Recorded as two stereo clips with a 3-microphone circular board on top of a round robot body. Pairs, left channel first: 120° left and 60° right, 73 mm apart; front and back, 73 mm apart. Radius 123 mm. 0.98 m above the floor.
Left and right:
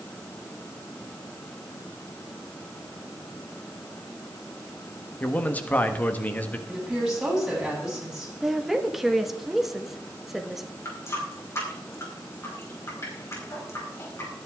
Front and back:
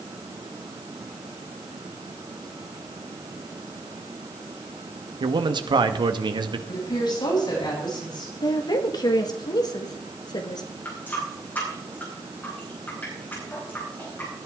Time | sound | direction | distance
5.2 | a man speaking | 170° right | 1.4 m
6.7 | a woman speaking | 20° left | 9.5 m
8.4 | a woman speaking | 25° left | 1.7 m
10.8 | a running tap | 65° left | 5 m